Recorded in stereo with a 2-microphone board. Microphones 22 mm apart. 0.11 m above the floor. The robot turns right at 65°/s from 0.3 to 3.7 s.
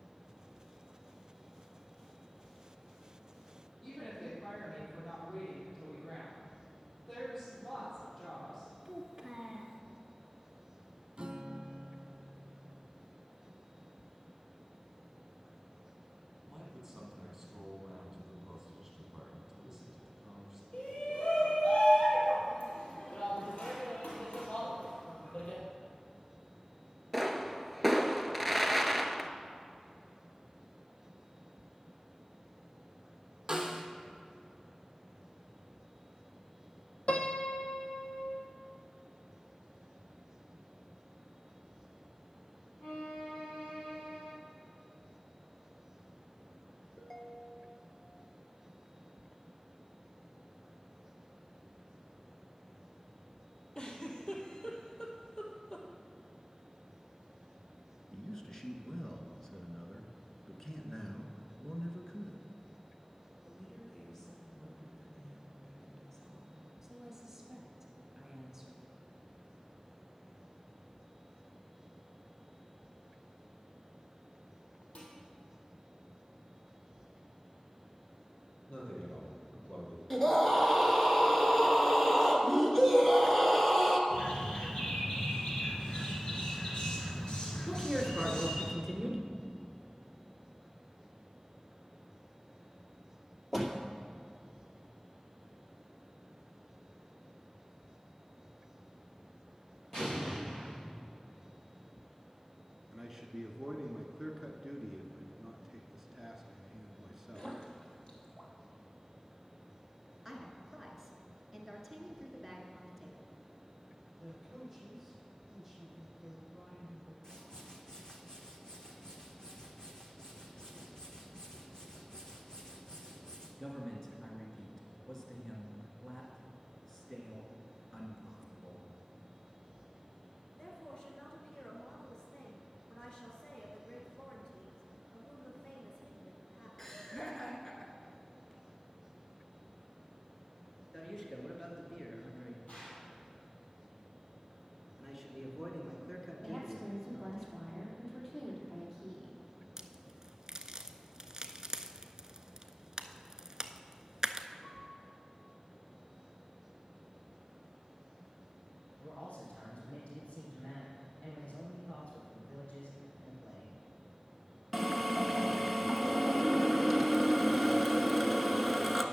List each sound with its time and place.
3.8 s a woman speaking: 15° left (ahead or behind), 3.5 m
8.8 s a child speaking: 15° right (ahead or behind), 1.1 m
11.2 s a guitar: 50° right (ahead or behind), 0.7 m
16.5 s a man speaking: 10° right (ahead or behind), 3 m
20.7 s a shout: 60° left (ahead or behind), 2.5 m
27.1 s a pop: centre (ahead or behind), 0.7 m
33.5 s a snare drum: 20° right (ahead or behind), 1.1 m
37.1 s a piano: 80° left, 0.7 m
42.8 s a violin: 80° left, 4 m
47.0 s a ringtone: 30° left (ahead or behind), 0.7 m
53.8 s a giggle: 35° left (ahead or behind), 1.5 m
58.1 s a man speaking: 25° left (ahead or behind), 1.1 m
63.4 s a woman speaking: 15° left (ahead or behind), 2.5 m
66.8 s a woman speaking: 15° right (ahead or behind), 2 m
75.0 s dishes clattering: 55° left (ahead or behind), 3 m
78.7 s a man speaking: 60° left (ahead or behind), 3 m
80.1 s a scream: 10° left (ahead or behind), 1.4 m
84.1 s a bird: 45° left (ahead or behind), 2 m
87.7 s a man speaking: 10° right (ahead or behind), 1.6 m
93.5 s a door slam: 5° left (ahead or behind), 2 m
99.9 s an explosion: 35° left (ahead or behind), 4 m
102.9 s a man speaking: 10° right (ahead or behind), 1.1 m
107.3 s a splash: 40° left (ahead or behind), 2.5 m
110.2 s a woman speaking: centre (ahead or behind), 1.6 m
114.2 s a man speaking: 5° left (ahead or behind), 4 m
117.2 s a whoosh: 30° left (ahead or behind), 1.3 m
123.6 s a man speaking: 15° left (ahead or behind), 1.7 m
130.6 s a woman speaking: 40° left (ahead or behind), 1.7 m
136.8 s laughter: 20° left (ahead or behind), 1.2 m
140.9 s a man speaking: 15° left (ahead or behind), 1.7 m
142.7 s a gunshot: 65° left (ahead or behind), 3 m
145.0 s a man speaking: 5° right (ahead or behind), 1.6 m
146.4 s a woman speaking: 15° left (ahead or behind), 3 m
149.8 s a crack: 30° right (ahead or behind), 0.5 m
154.6 s a piano: 75° left (ahead or behind), 3.5 m
159.0 s a man speaking: 75° left (ahead or behind), 4 m
164.7 s a drill: 5° left (ahead or behind), 0.8 m